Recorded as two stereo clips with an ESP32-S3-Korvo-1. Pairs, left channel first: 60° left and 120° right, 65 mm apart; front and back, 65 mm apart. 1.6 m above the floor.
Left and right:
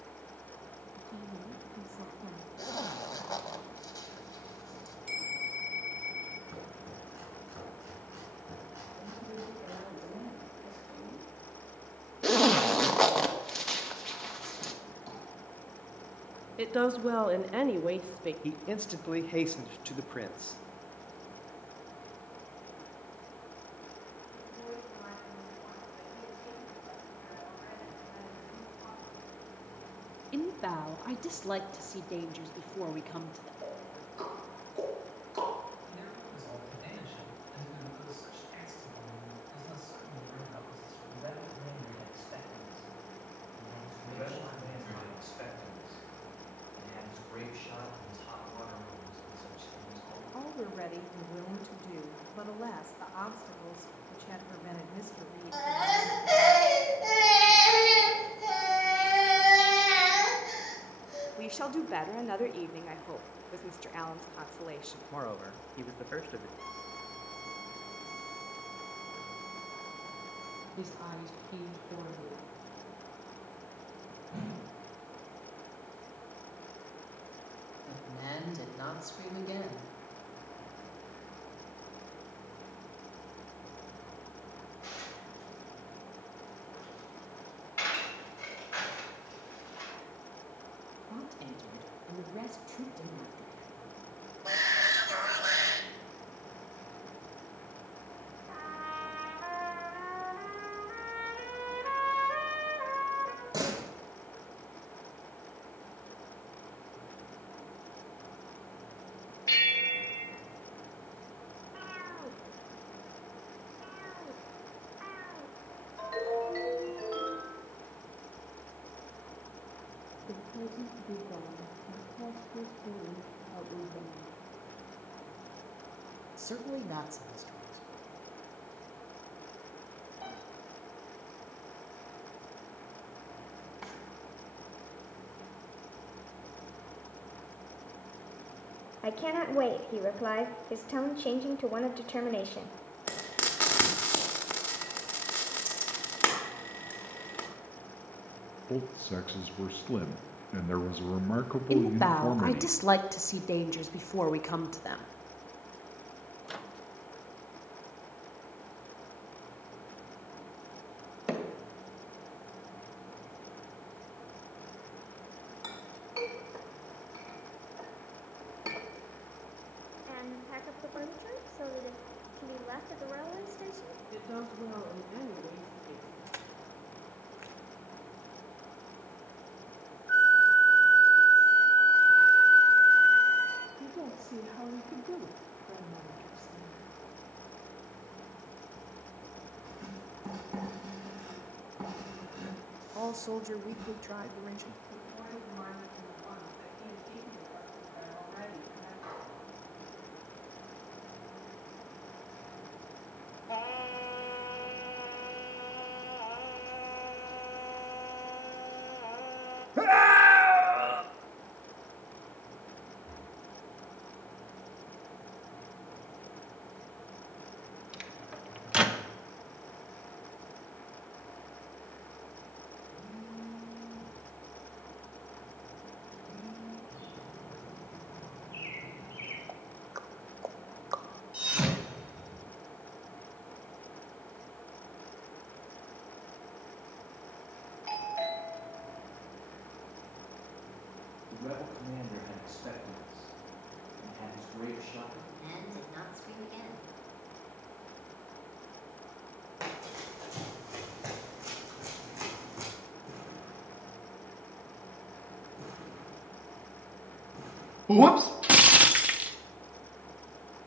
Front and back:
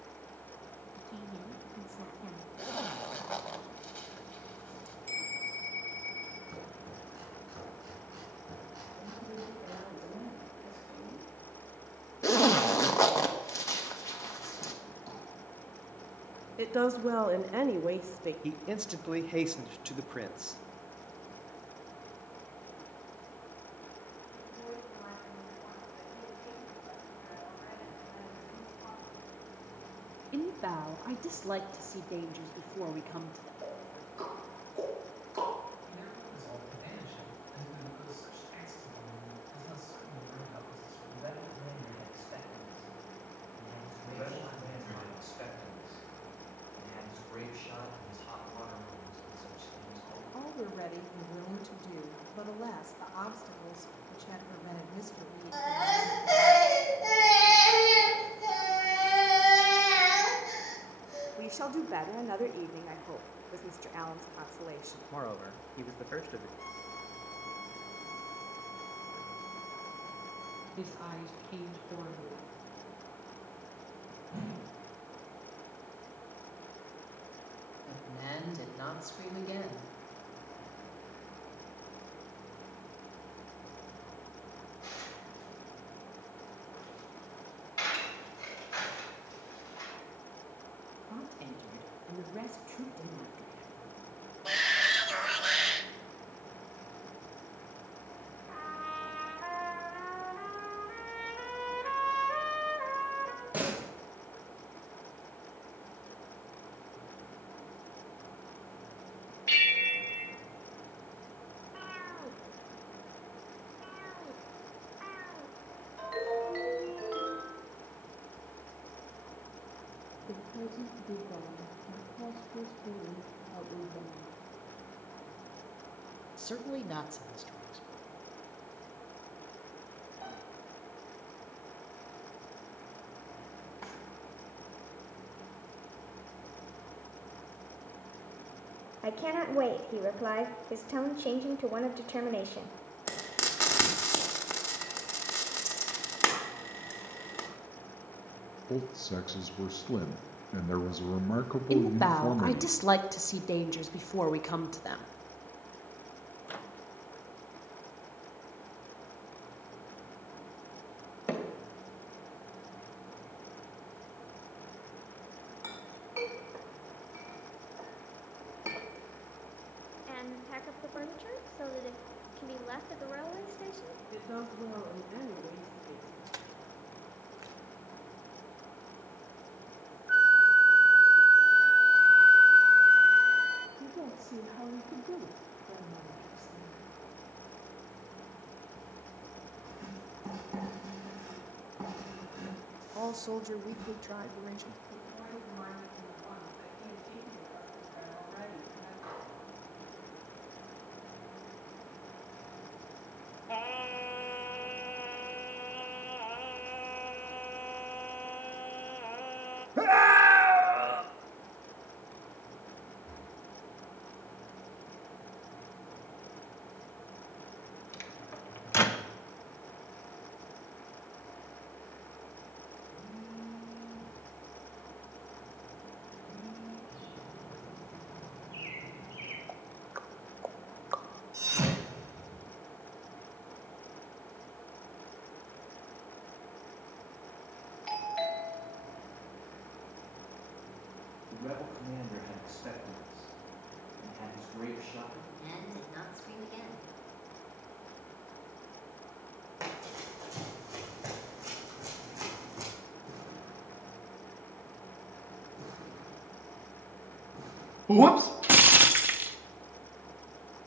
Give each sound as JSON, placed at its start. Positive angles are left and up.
{"t": 1.0, "sound": "a woman speaking", "azimuth_deg": -95, "distance_m": 1.3}
{"t": 2.6, "sound": "a zipper", "azimuth_deg": 55, "distance_m": 1.2}
{"t": 5.1, "sound": "a bell", "azimuth_deg": -40, "distance_m": 3.0}
{"t": 6.5, "sound": "chopping", "azimuth_deg": -160, "distance_m": 6.0}
{"t": 9.0, "sound": "a man speaking", "azimuth_deg": -135, "distance_m": 2.5}
{"t": 12.2, "sound": "a zipper", "azimuth_deg": -20, "distance_m": 1.3}
{"t": 15.1, "sound": "tapping", "azimuth_deg": -145, "distance_m": 8.0}
{"t": 16.6, "sound": "a woman speaking", "azimuth_deg": 180, "distance_m": 0.7}
{"t": 18.4, "sound": "a man speaking", "azimuth_deg": 115, "distance_m": 0.6}
{"t": 24.3, "sound": "a woman speaking", "azimuth_deg": 25, "distance_m": 4.5}
{"t": 30.3, "sound": "a woman speaking", "azimuth_deg": 150, "distance_m": 0.6}
{"t": 33.6, "sound": "ticking", "azimuth_deg": -135, "distance_m": 5.5}
{"t": 35.9, "sound": "a man speaking", "azimuth_deg": -130, "distance_m": 8.5}
{"t": 41.1, "sound": "a man speaking", "azimuth_deg": -130, "distance_m": 8.5}
{"t": 44.0, "sound": "a man speaking", "azimuth_deg": -15, "distance_m": 6.5}
{"t": 50.3, "sound": "a woman speaking", "azimuth_deg": -5, "distance_m": 1.3}
{"t": 55.5, "sound": "a baby crying", "azimuth_deg": -30, "distance_m": 3.5}
{"t": 61.4, "sound": "a woman speaking", "azimuth_deg": 140, "distance_m": 0.6}
{"t": 65.1, "sound": "a man speaking", "azimuth_deg": 10, "distance_m": 0.7}
{"t": 66.6, "sound": "a violin", "azimuth_deg": -25, "distance_m": 1.0}
{"t": 70.8, "sound": "a woman speaking", "azimuth_deg": -115, "distance_m": 1.4}
{"t": 74.3, "sound": "a whoosh", "azimuth_deg": -130, "distance_m": 8.0}
{"t": 77.9, "sound": "a woman speaking", "azimuth_deg": 30, "distance_m": 2.5}
{"t": 84.8, "sound": "dishes clattering", "azimuth_deg": 5, "distance_m": 6.0}
{"t": 91.1, "sound": "a woman speaking", "azimuth_deg": -125, "distance_m": 2.0}
{"t": 94.5, "sound": "a shout", "azimuth_deg": -95, "distance_m": 1.2}
{"t": 98.5, "sound": "a trumpet", "azimuth_deg": -75, "distance_m": 1.6}
{"t": 103.5, "sound": "a door slam", "azimuth_deg": -115, "distance_m": 1.5}
{"t": 109.5, "sound": "a bell", "azimuth_deg": 30, "distance_m": 1.4}
{"t": 111.6, "sound": "a cat meowing", "azimuth_deg": -105, "distance_m": 1.0}
{"t": 116.0, "sound": "a ringtone", "azimuth_deg": -100, "distance_m": 5.0}
{"t": 120.3, "sound": "a woman speaking", "azimuth_deg": 10, "distance_m": 0.9}
{"t": 126.4, "sound": "a man speaking", "azimuth_deg": -75, "distance_m": 0.9}
{"t": 130.2, "sound": "a piano", "azimuth_deg": -130, "distance_m": 8.0}
{"t": 133.8, "sound": "a drawer", "azimuth_deg": -35, "distance_m": 3.0}
{"t": 139.0, "sound": "a woman speaking", "azimuth_deg": 130, "distance_m": 0.7}
{"t": 143.1, "sound": "frying", "azimuth_deg": 10, "distance_m": 1.5}
{"t": 148.7, "sound": "a man speaking", "azimuth_deg": 0, "distance_m": 0.6}
{"t": 151.7, "sound": "a woman speaking", "azimuth_deg": 20, "distance_m": 0.7}
{"t": 156.4, "sound": "a microwave", "azimuth_deg": -25, "distance_m": 0.6}
{"t": 161.3, "sound": "hammering", "azimuth_deg": -45, "distance_m": 1.9}
{"t": 165.6, "sound": "a clink", "azimuth_deg": -145, "distance_m": 2.0}
{"t": 170.1, "sound": "a woman speaking", "azimuth_deg": -75, "distance_m": 0.8}
{"t": 174.1, "sound": "a woman speaking", "azimuth_deg": -135, "distance_m": 1.4}
{"t": 176.3, "sound": "crushing", "azimuth_deg": -165, "distance_m": 0.7}
{"t": 180.1, "sound": "a flute", "azimuth_deg": 110, "distance_m": 0.8}
{"t": 183.8, "sound": "a woman speaking", "azimuth_deg": -175, "distance_m": 1.0}
{"t": 189.6, "sound": "writing", "azimuth_deg": -140, "distance_m": 7.5}
{"t": 192.9, "sound": "a man speaking", "azimuth_deg": -160, "distance_m": 0.6}
{"t": 194.9, "sound": "a woman speaking", "azimuth_deg": -135, "distance_m": 8.5}
{"t": 199.0, "sound": "a gunshot", "azimuth_deg": -140, "distance_m": 7.0}
{"t": 203.5, "sound": "singing", "azimuth_deg": 50, "distance_m": 0.6}
{"t": 209.8, "sound": "a scream", "azimuth_deg": -155, "distance_m": 0.8}
{"t": 213.0, "sound": "breathing", "azimuth_deg": -95, "distance_m": 3.0}
{"t": 217.9, "sound": "a microwave", "azimuth_deg": -45, "distance_m": 0.9}
{"t": 222.9, "sound": "a phone buzzing", "azimuth_deg": -15, "distance_m": 6.0}
{"t": 226.9, "sound": "a bird", "azimuth_deg": 10, "distance_m": 2.5}
{"t": 229.5, "sound": "ticking", "azimuth_deg": -125, "distance_m": 0.6}
{"t": 231.3, "sound": "a thud", "azimuth_deg": 180, "distance_m": 2.0}
{"t": 237.9, "sound": "a doorbell", "azimuth_deg": -80, "distance_m": 3.5}
{"t": 241.3, "sound": "a man speaking", "azimuth_deg": -130, "distance_m": 3.0}
{"t": 245.1, "sound": "a woman speaking", "azimuth_deg": -60, "distance_m": 3.0}
{"t": 249.6, "sound": "running footsteps", "azimuth_deg": -145, "distance_m": 7.0}
{"t": 253.0, "sound": "an explosion", "azimuth_deg": -165, "distance_m": 1.5}
{"t": 257.9, "sound": "breaking glass", "azimuth_deg": -165, "distance_m": 0.8}